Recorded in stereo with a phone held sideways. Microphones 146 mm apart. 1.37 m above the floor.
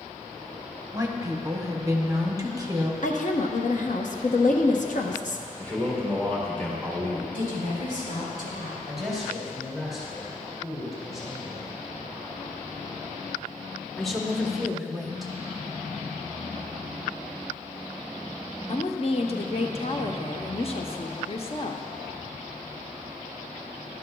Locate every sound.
0.9 s a woman speaking: 25° right (ahead or behind), 1.0 m
3.0 s a woman speaking: 60° left (ahead or behind), 0.9 m
5.6 s a man speaking: 10° left (ahead or behind), 2.5 m
7.3 s a woman speaking: 75° left (ahead or behind), 3 m
8.8 s a man speaking: centre (ahead or behind), 2.5 m
14.0 s a woman speaking: centre (ahead or behind), 1.2 m
18.7 s a woman speaking: 45° left (ahead or behind), 0.8 m